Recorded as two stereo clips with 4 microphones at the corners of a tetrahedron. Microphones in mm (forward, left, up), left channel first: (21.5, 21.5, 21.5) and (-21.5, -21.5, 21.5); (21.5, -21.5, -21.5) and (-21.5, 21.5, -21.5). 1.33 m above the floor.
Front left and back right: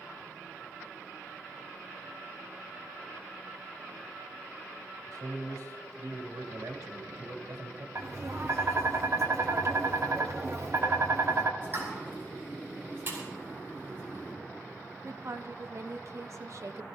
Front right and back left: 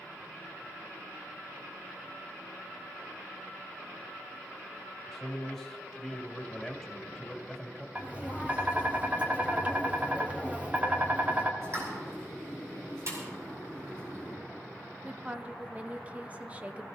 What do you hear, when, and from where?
5.1 s a man speaking: 135° right, 2.5 m
8.0 s tapping: 160° right, 1.5 m
11.6 s a pop: 175° left, 5 m
15.0 s a woman speaking: 160° right, 0.8 m